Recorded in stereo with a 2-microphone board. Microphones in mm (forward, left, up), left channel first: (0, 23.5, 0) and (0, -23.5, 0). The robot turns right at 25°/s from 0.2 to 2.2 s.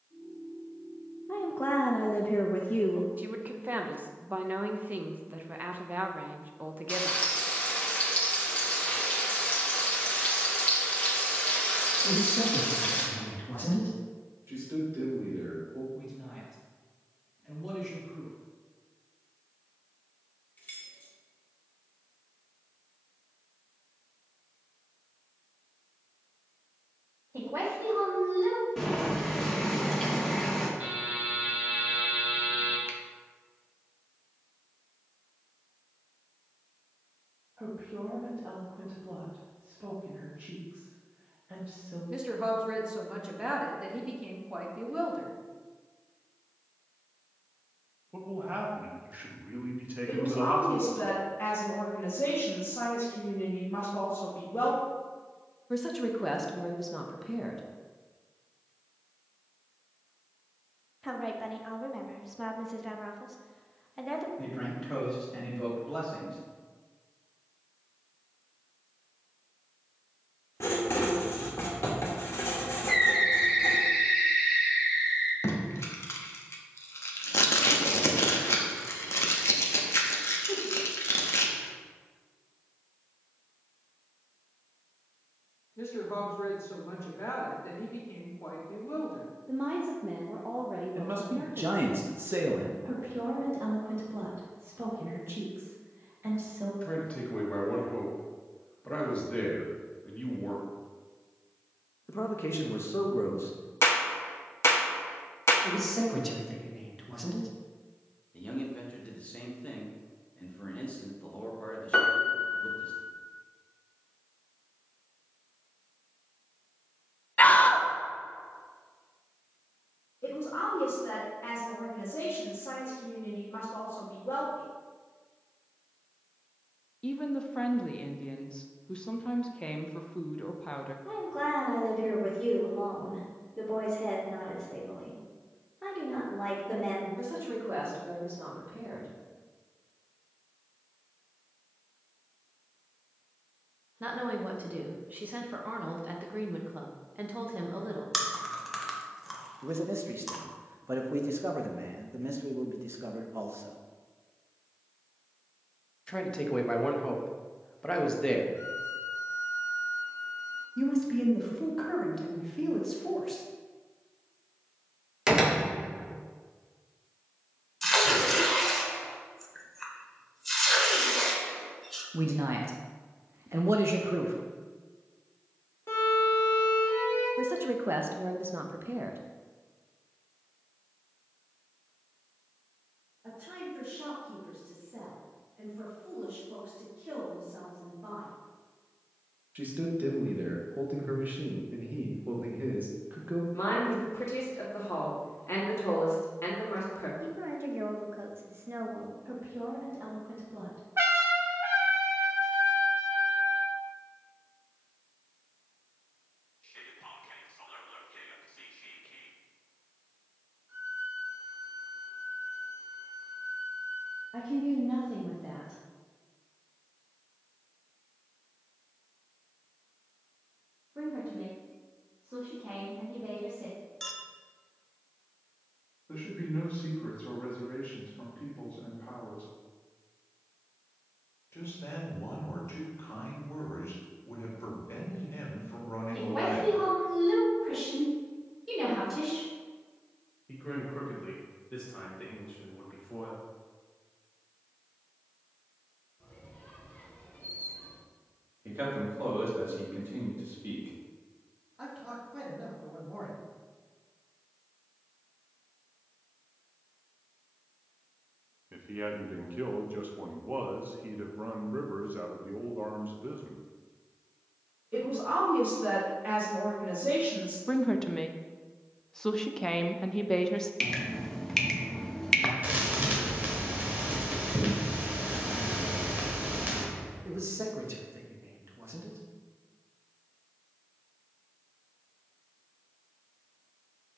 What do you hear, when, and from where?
1.3 s a woman speaking: 50° left (ahead or behind), 0.6 m; by 3.1 s 35° left (ahead or behind), 0.6 m
3.2 s a woman speaking: 40° right (ahead or behind), 0.6 m
6.9 s frying: 30° left (ahead or behind), 1.5 m
12.0 s a man speaking: 45° left (ahead or behind), 2.5 m
14.5 s a man speaking: 70° right (ahead or behind), 2.5 m
15.9 s a man speaking: 5° right (ahead or behind), 3 m
20.6 s keys jangling: 40° left (ahead or behind), 1.4 m
27.3 s a woman speaking: 75° right (ahead or behind), 1.9 m
28.8 s boiling: centre (ahead or behind), 1.5 m
30.8 s a buzzer: 35° right (ahead or behind), 1.2 m
32.9 s a finger snap: 50° right (ahead or behind), 0.8 m
37.6 s a woman speaking: 40° right (ahead or behind), 1.2 m
42.1 s a woman speaking: 20° right (ahead or behind), 1.1 m
48.1 s a man speaking: 35° right (ahead or behind), 1.2 m
50.1 s a woman speaking: 55° left (ahead or behind), 1.7 m
55.7 s a woman speaking: centre (ahead or behind), 0.6 m
61.0 s a woman speaking: centre (ahead or behind), 0.8 m
64.4 s a man speaking: 5° left (ahead or behind), 1.9 m
70.6 s writing: 80° left, 1.4 m
72.9 s a bird: 10° right (ahead or behind), 1.6 m
75.4 s tape being pulled: 65° left (ahead or behind), 0.8 m
80.5 s a whoosh: 50° left (ahead or behind), 1.5 m
85.8 s a woman speaking: 70° left (ahead or behind), 1.6 m
89.5 s a woman speaking: 30° right (ahead or behind), 0.6 m
91.0 s a man speaking: 55° right (ahead or behind), 0.6 m
92.8 s a woman speaking: 70° right (ahead or behind), 1.9 m
96.8 s a man speaking: 25° left (ahead or behind), 1.5 m
102.1 s a man speaking: 65° left (ahead or behind), 0.9 m
103.8 s a clap: 65° left (ahead or behind), 1.4 m
105.6 s a man speaking: centre (ahead or behind), 1.3 m
108.3 s a man speaking: 30° left (ahead or behind), 1.2 m
111.9 s a piano: 15° left (ahead or behind), 1.3 m
117.4 s a scream: 35° left (ahead or behind), 0.6 m
120.2 s a woman speaking: 75° left (ahead or behind), 1.7 m
127.0 s a woman speaking: 20° left (ahead or behind), 0.5 m
131.1 s a woman speaking: 5° right (ahead or behind), 2 m
137.2 s a woman speaking: 65° right (ahead or behind), 2 m
144.0 s a woman speaking: 40° right (ahead or behind), 0.9 m
148.1 s chewing: 5° right (ahead or behind), 0.9 m
149.6 s a man speaking: 65° right (ahead or behind), 0.7 m
156.1 s a man speaking: 15° left (ahead or behind), 0.8 m
158.6 s a violin: 70° left (ahead or behind), 0.7 m
160.8 s a woman speaking: 5° left (ahead or behind), 1.3 m
165.3 s a door slam: 15° right (ahead or behind), 1.3 m
167.8 s tearing paper: 5° left (ahead or behind), 1.0 m
172.1 s a man speaking: 65° right (ahead or behind), 0.5 m
175.9 s a violin: 60° left (ahead or behind), 1.4 m
177.4 s a woman speaking: 50° right (ahead or behind), 0.6 m
183.2 s a woman speaking: 45° right (ahead or behind), 2.5 m
189.6 s a man speaking: 40° right (ahead or behind), 1.1 m
193.5 s a woman speaking: 75° left (ahead or behind), 1.7 m
197.2 s a woman speaking: 60° right (ahead or behind), 0.9 m
199.2 s a woman speaking: 55° right (ahead or behind), 1.8 m
201.0 s a trumpet: 70° right (ahead or behind), 1.0 m
206.6 s whispering: 25° left (ahead or behind), 0.8 m
210.7 s a violin: 80° right, 2.5 m
214.3 s a woman speaking: 20° right (ahead or behind), 1.1 m
220.9 s a woman speaking: 40° right (ahead or behind), 1.7 m
224.0 s a clink: 10° left (ahead or behind), 0.7 m
226.1 s a man speaking: 35° left (ahead or behind), 1.8 m
231.5 s a man speaking: 65° left (ahead or behind), 1.7 m
236.1 s a woman speaking: centre (ahead or behind), 2.5 m
240.5 s a man speaking: 15° left (ahead or behind), 1.2 m
246.2 s a squeak: 35° left (ahead or behind), 1.5 m
248.7 s a man speaking: 60° right (ahead or behind), 2.5 m
251.8 s a man speaking: 25° right (ahead or behind), 2.5 m
258.7 s a man speaking: 40° right (ahead or behind), 0.8 m
264.9 s a woman speaking: 40° right (ahead or behind), 2.5 m
267.7 s a woman speaking: 10° left (ahead or behind), 0.5 m
270.8 s dripping: 10° left (ahead or behind), 0.7 m
272.6 s a thud: 40° right (ahead or behind), 1.5 m
277.2 s a man speaking: 65° right (ahead or behind), 1.1 m